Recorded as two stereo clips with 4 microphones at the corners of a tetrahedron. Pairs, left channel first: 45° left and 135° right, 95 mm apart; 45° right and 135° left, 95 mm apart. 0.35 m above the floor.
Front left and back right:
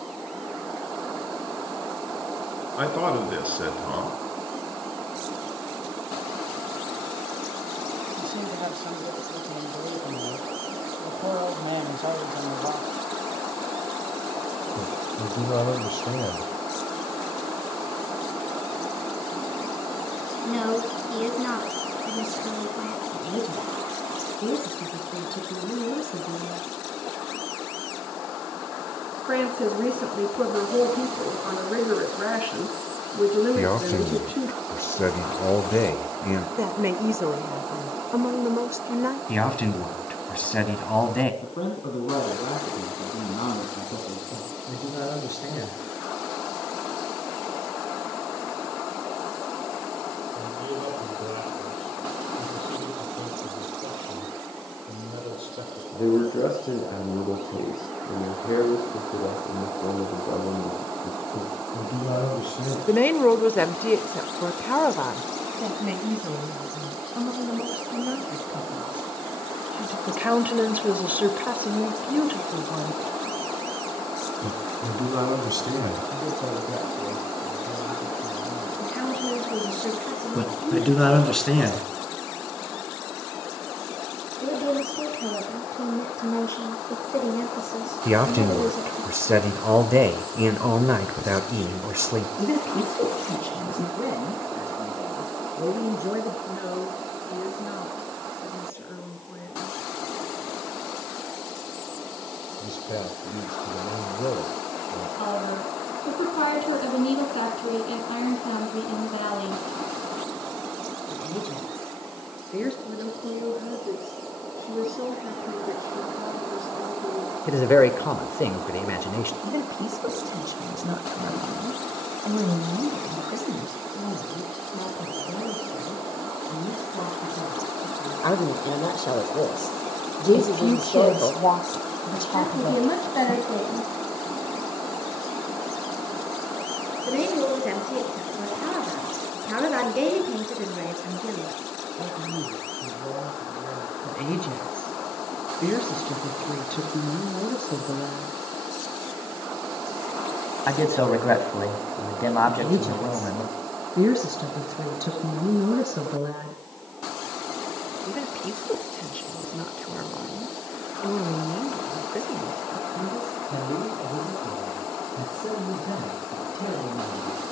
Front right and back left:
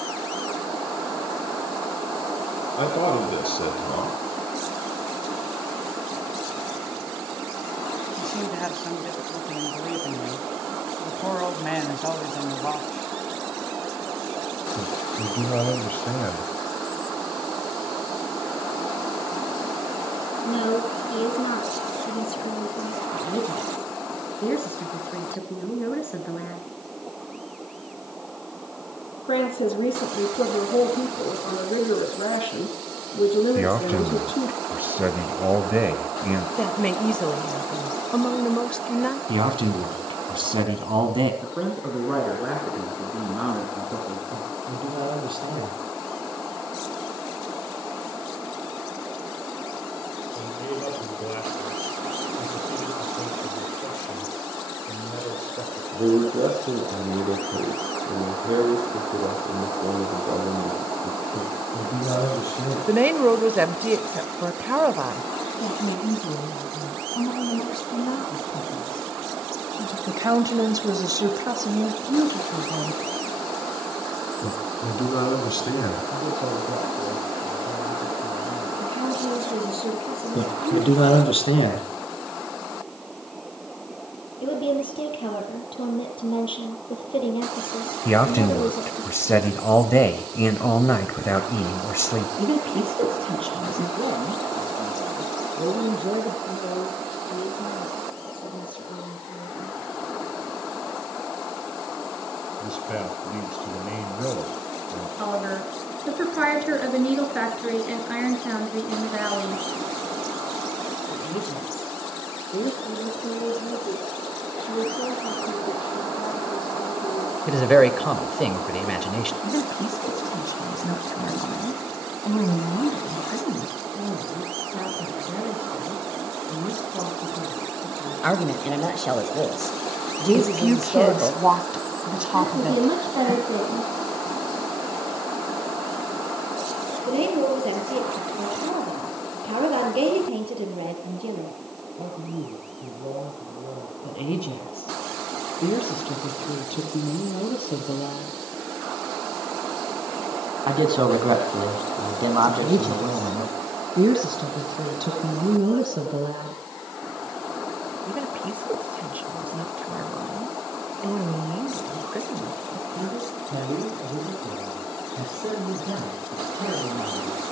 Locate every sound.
2.8 s a man speaking: 60° right, 4.5 m
8.2 s a man speaking: 130° right, 2 m
14.8 s a man speaking: 20° left, 1.2 m
20.4 s a woman speaking: 45° right, 3 m
23.1 s a woman speaking: 20° left, 5 m
29.3 s a woman speaking: 60° right, 5 m
33.5 s a man speaking: 85° left, 1.0 m
36.6 s a woman speaking: 110° right, 1.0 m
39.3 s a man speaking: 120° left, 3 m
41.4 s a man speaking: 55° left, 4 m
44.3 s a man speaking: 105° left, 6.5 m
50.4 s a man speaking: 105° right, 5 m
55.9 s a man speaking: 95° left, 6.5 m
61.3 s a man speaking: 5° left, 8.5 m
62.9 s a woman speaking: 95° left, 0.9 m
65.6 s a woman speaking: 60° right, 2.5 m
70.1 s a woman speaking: 160° left, 1.8 m
74.4 s a man speaking: 85° right, 4 m
76.1 s a man speaking: 140° left, 8 m
78.8 s a woman speaking: 125° left, 7 m
80.3 s a man speaking: 40° right, 4.5 m
84.4 s a woman speaking: 15° right, 6.5 m
88.0 s a man speaking: 90° right, 1.5 m
92.4 s a woman speaking: 115° left, 6.5 m
94.0 s a man speaking: 165° left, 5.5 m
96.5 s a woman speaking: 20° right, 5.5 m
102.6 s a man speaking: 60° left, 1.4 m
105.2 s a woman speaking: 60° left, 5 m
111.1 s a woman speaking: 35° right, 6 m
112.8 s a woman speaking: 80° right, 6 m
117.5 s a man speaking: 35° left, 1.1 m
119.4 s a woman speaking: 90° right, 2.5 m
124.0 s a woman speaking: 65° left, 5 m
128.2 s a woman speaking: 40° left, 1.2 m
130.3 s a woman speaking: 60° left, 2 m
132.3 s a woman speaking: 95° left, 2.5 m
137.1 s a woman speaking: 145° left, 6 m
142.0 s a man speaking: 120° left, 8.5 m
144.0 s a woman speaking: 30° right, 6 m
150.7 s a man speaking: 105° left, 3 m
152.4 s a woman speaking: 165° left, 5.5 m
158.1 s a woman speaking: 100° left, 1.3 m
162.9 s a man speaking: 90° left, 8 m